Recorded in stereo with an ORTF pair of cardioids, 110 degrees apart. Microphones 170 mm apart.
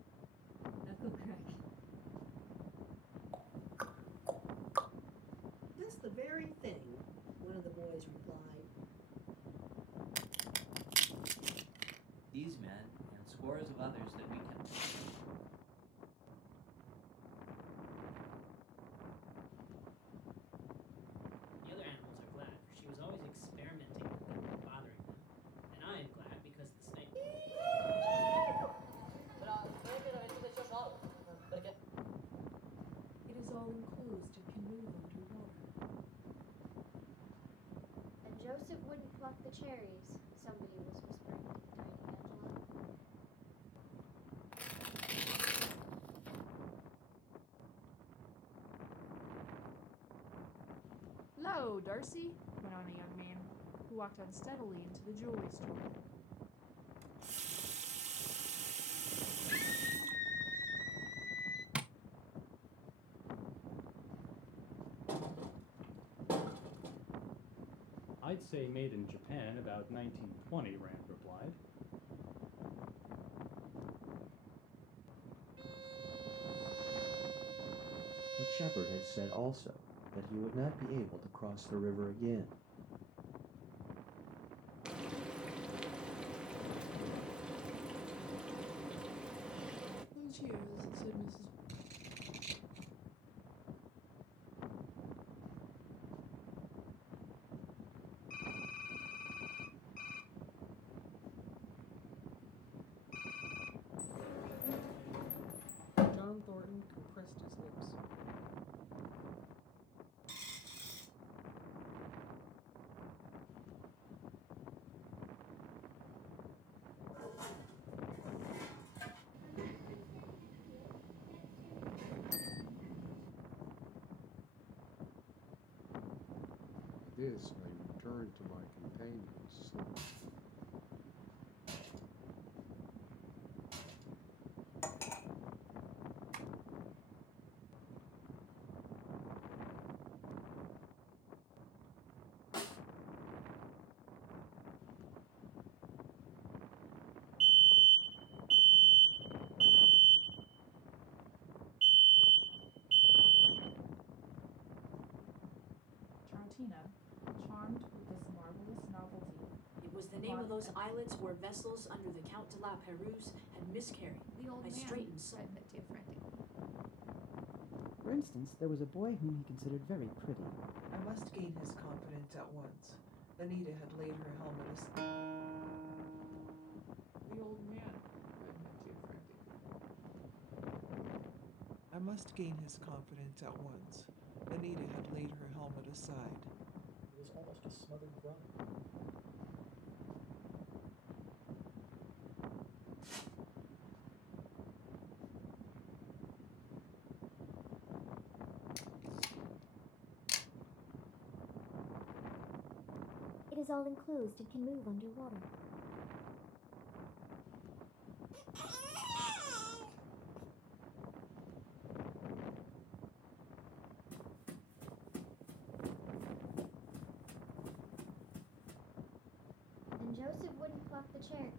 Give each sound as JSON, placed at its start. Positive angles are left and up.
{"t": 0.8, "sound": "a crack", "azimuth_deg": 5, "distance_m": 3.5}
{"t": 3.3, "sound": "ticking", "azimuth_deg": -10, "distance_m": 1.4}
{"t": 5.8, "sound": "a woman speaking", "azimuth_deg": -45, "distance_m": 4.0}
{"t": 10.2, "sound": "a crack", "azimuth_deg": -50, "distance_m": 0.8}
{"t": 12.3, "sound": "a man speaking", "azimuth_deg": -65, "distance_m": 1.6}
{"t": 14.7, "sound": "a whoosh", "azimuth_deg": 35, "distance_m": 1.8}
{"t": 21.6, "sound": "a man speaking", "azimuth_deg": 70, "distance_m": 3.5}
{"t": 27.1, "sound": "a shout", "azimuth_deg": -25, "distance_m": 6.0}
{"t": 33.3, "sound": "a woman speaking", "azimuth_deg": -10, "distance_m": 5.5}
{"t": 38.2, "sound": "a woman speaking", "azimuth_deg": -20, "distance_m": 5.5}
{"t": 44.5, "sound": "tearing paper", "azimuth_deg": 10, "distance_m": 1.3}
{"t": 51.4, "sound": "a woman speaking", "azimuth_deg": 15, "distance_m": 0.8}
{"t": 57.0, "sound": "a running tap", "azimuth_deg": -45, "distance_m": 1.2}
{"t": 59.5, "sound": "a scream", "azimuth_deg": 15, "distance_m": 3.5}
{"t": 61.8, "sound": "tapping", "azimuth_deg": -5, "distance_m": 1.0}
{"t": 65.1, "sound": "a thud", "azimuth_deg": -10, "distance_m": 6.0}
{"t": 68.2, "sound": "a man speaking", "azimuth_deg": 65, "distance_m": 0.9}
{"t": 75.6, "sound": "a violin", "azimuth_deg": -30, "distance_m": 0.7}
{"t": 78.4, "sound": "a man speaking", "azimuth_deg": -20, "distance_m": 0.9}
{"t": 84.8, "sound": "frying", "azimuth_deg": -5, "distance_m": 1.0}
{"t": 90.2, "sound": "a woman speaking", "azimuth_deg": 70, "distance_m": 1.9}
{"t": 91.7, "sound": "scissors", "azimuth_deg": -45, "distance_m": 4.5}
{"t": 98.3, "sound": "typing on a keyboard", "azimuth_deg": 50, "distance_m": 1.4}
{"t": 104.0, "sound": "a sliding door", "azimuth_deg": 65, "distance_m": 2.0}
{"t": 106.1, "sound": "a woman speaking", "azimuth_deg": 25, "distance_m": 1.5}
{"t": 110.3, "sound": "a dropped coin", "azimuth_deg": 15, "distance_m": 4.0}
{"t": 117.1, "sound": "dishes clattering", "azimuth_deg": 15, "distance_m": 4.5}
{"t": 119.3, "sound": "a child speaking", "azimuth_deg": -55, "distance_m": 1.7}
{"t": 122.3, "sound": "a bell", "azimuth_deg": 15, "distance_m": 0.7}
{"t": 127.0, "sound": "a man speaking", "azimuth_deg": 20, "distance_m": 1.3}
{"t": 130.0, "sound": "a rattle", "azimuth_deg": -35, "distance_m": 5.5}
{"t": 134.8, "sound": "cutlery clinking", "azimuth_deg": 15, "distance_m": 1.2}
{"t": 136.3, "sound": "tapping", "azimuth_deg": -55, "distance_m": 2.5}
{"t": 142.5, "sound": "a snare drum", "azimuth_deg": 20, "distance_m": 4.5}
{"t": 147.4, "sound": "a fire alarm", "azimuth_deg": -40, "distance_m": 5.0}
{"t": 156.3, "sound": "a woman speaking", "azimuth_deg": 0, "distance_m": 1.8}
{"t": 159.8, "sound": "a woman speaking", "azimuth_deg": -15, "distance_m": 4.5}
{"t": 164.4, "sound": "a woman speaking", "azimuth_deg": 0, "distance_m": 1.8}
{"t": 168.1, "sound": "a man speaking", "azimuth_deg": 30, "distance_m": 0.5}
{"t": 170.9, "sound": "a woman speaking", "azimuth_deg": -10, "distance_m": 4.5}
{"t": 175.0, "sound": "a guitar", "azimuth_deg": -60, "distance_m": 0.8}
{"t": 177.3, "sound": "a woman speaking", "azimuth_deg": -40, "distance_m": 2.0}
{"t": 181.9, "sound": "a woman speaking", "azimuth_deg": -40, "distance_m": 0.9}
{"t": 187.1, "sound": "a man speaking", "azimuth_deg": -40, "distance_m": 5.5}
{"t": 193.0, "sound": "a whoosh", "azimuth_deg": 0, "distance_m": 4.5}
{"t": 198.8, "sound": "a camera shutter", "azimuth_deg": 65, "distance_m": 1.2}
{"t": 203.5, "sound": "a woman speaking", "azimuth_deg": 10, "distance_m": 0.5}
{"t": 208.3, "sound": "a baby crying", "azimuth_deg": -5, "distance_m": 3.0}
{"t": 214.1, "sound": "footsteps", "azimuth_deg": 10, "distance_m": 5.0}
{"t": 220.0, "sound": "a woman speaking", "azimuth_deg": -20, "distance_m": 1.1}